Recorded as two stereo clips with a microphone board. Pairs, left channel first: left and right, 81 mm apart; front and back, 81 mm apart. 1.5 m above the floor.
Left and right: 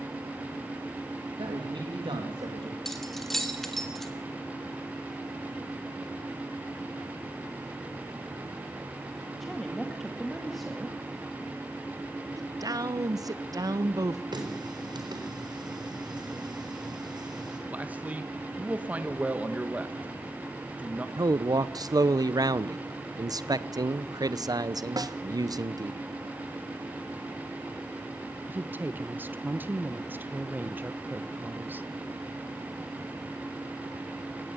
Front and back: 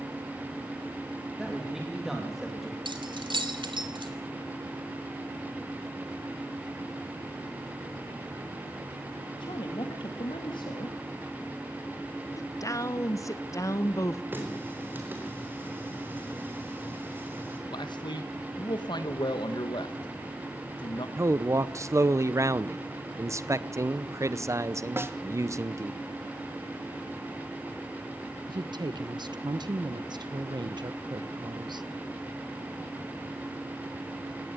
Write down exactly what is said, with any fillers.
That will be done, said the king. Tell me, what took the money, sir? Sit down, sit down, both. Lastly, you will find a well on your left. Do not... Toad walked slowly round it, inspecting, criticizing, musing deeply. It had taken us twenty minutes to arrange our protocols.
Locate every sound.
1.4 s a man speaking: 95° right, 2.5 m
2.9 s keys jangling: 175° left, 2.5 m
9.4 s a woman speaking: straight ahead, 1.9 m
12.4 s a woman speaking: 50° right, 1.0 m
14.3 s a running tap: 115° right, 4 m
17.7 s a man speaking: 20° right, 1.2 m
21.2 s a man speaking: 130° right, 0.8 m
25.0 s a snare drum: 120° right, 1.0 m
28.5 s a woman speaking: 155° right, 1.0 m